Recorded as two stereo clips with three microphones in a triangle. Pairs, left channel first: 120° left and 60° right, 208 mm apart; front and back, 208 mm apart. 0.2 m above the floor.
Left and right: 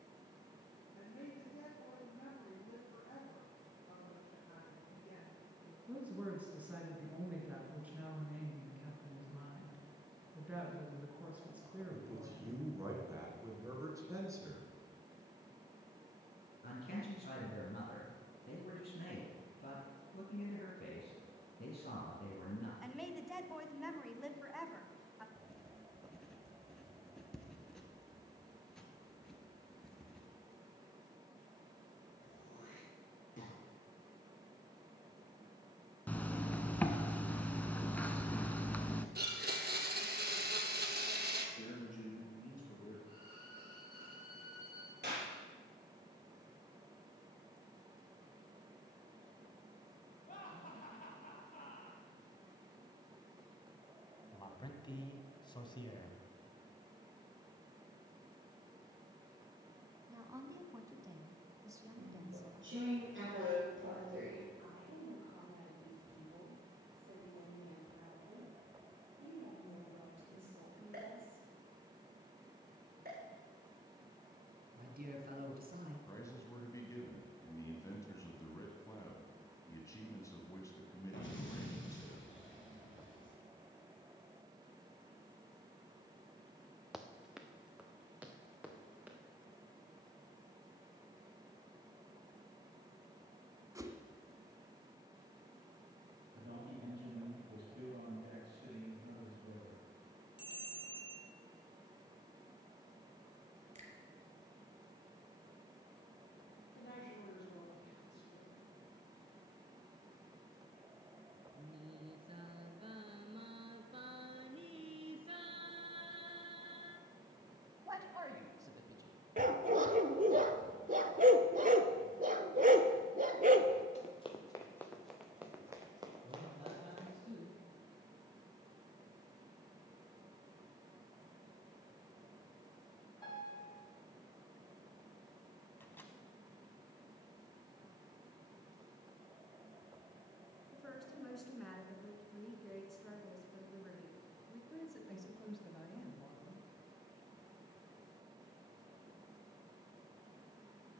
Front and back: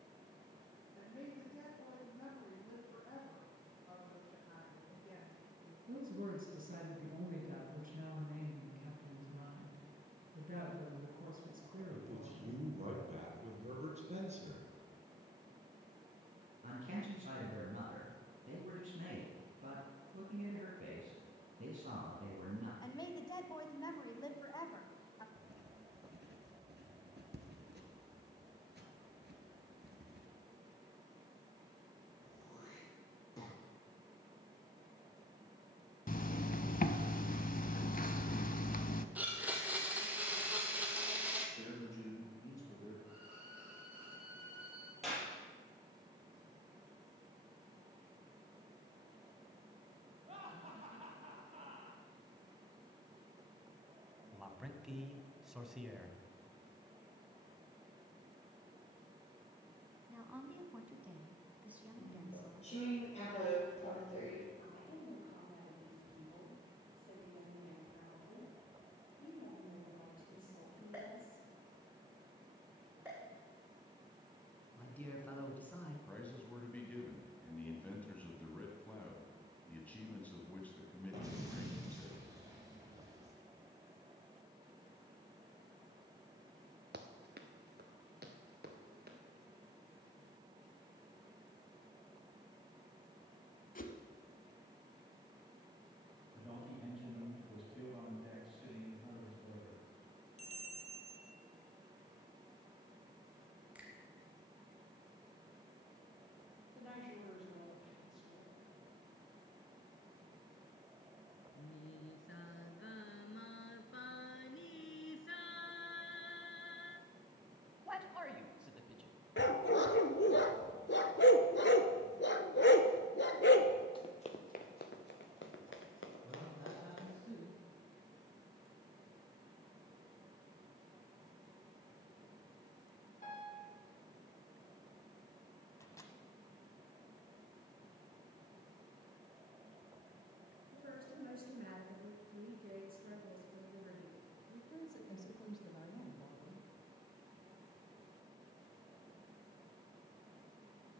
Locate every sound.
0.9 s a woman speaking: 80° left, 4.5 m
5.9 s a woman speaking: 140° right, 3 m
11.9 s a man speaking: 130° right, 3 m
16.6 s a man speaking: 140° left, 2 m
22.8 s a woman speaking: 30° left, 1.1 m
25.4 s writing: 155° right, 1.4 m
32.2 s throat clearing: 75° left, 3.5 m
36.1 s a zipper: 40° left, 0.7 m
39.1 s a blender: 100° right, 1.4 m
41.6 s a man speaking: 75° left, 5 m
43.0 s a violin: 95° right, 3 m
45.0 s a clap: 90° right, 4.5 m
50.3 s laughter: 140° left, 1.3 m
54.3 s a man speaking: 95° left, 1.2 m
60.1 s a woman speaking: 110° right, 1.0 m
62.0 s chewing: 55° right, 4 m
64.6 s a woman speaking: 50° right, 7 m
70.9 s a pop: 100° right, 6.5 m
74.8 s a man speaking: 80° right, 1.9 m
76.1 s a man speaking: 70° left, 1.4 m
81.1 s an explosion: 110° left, 3.5 m
86.9 s running footsteps: 150° right, 1.2 m; by 89.2 s 140° right, 2.5 m
93.8 s a whoosh: 5° left, 0.9 m
96.3 s a man speaking: 90° right, 7 m
100.4 s a bell: 55° left, 1.9 m
103.8 s a finger snap: 100° right, 1.9 m
106.8 s a woman speaking: 90° left, 5 m
111.5 s singing: straight ahead, 0.8 m
117.8 s a man speaking: 105° right, 1.2 m
119.4 s a dog barking: 15° right, 0.7 m
124.0 s running footsteps: 65° left, 1.5 m; by 127.2 s 5° right, 2.5 m
126.2 s a man speaking: 110° right, 2.5 m
133.2 s a piano: 50° left, 3 m
135.8 s a microwave: 55° left, 1.0 m
140.7 s a woman speaking: 150° right, 3 m
144.7 s a woman speaking: 35° left, 1.5 m